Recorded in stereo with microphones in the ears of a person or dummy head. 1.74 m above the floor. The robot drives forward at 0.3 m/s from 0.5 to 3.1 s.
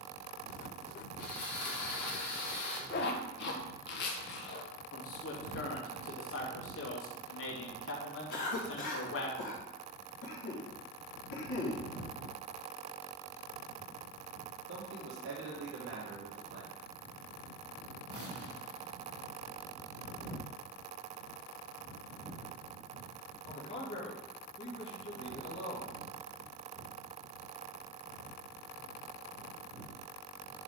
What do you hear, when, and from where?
1.2 s sawing: 60° left (ahead or behind), 3.5 m; by 2.8 s 65° left (ahead or behind), 3.5 m
2.9 s a zipper: 65° left (ahead or behind), 1.7 m
4.9 s a man speaking: 75° left (ahead or behind), 2 m
8.3 s a cough: 70° left (ahead or behind), 2.5 m
14.7 s a man speaking: 70° right (ahead or behind), 2.5 m
18.1 s an explosion: 40° right (ahead or behind), 4 m
23.5 s a man speaking: 35° left (ahead or behind), 3 m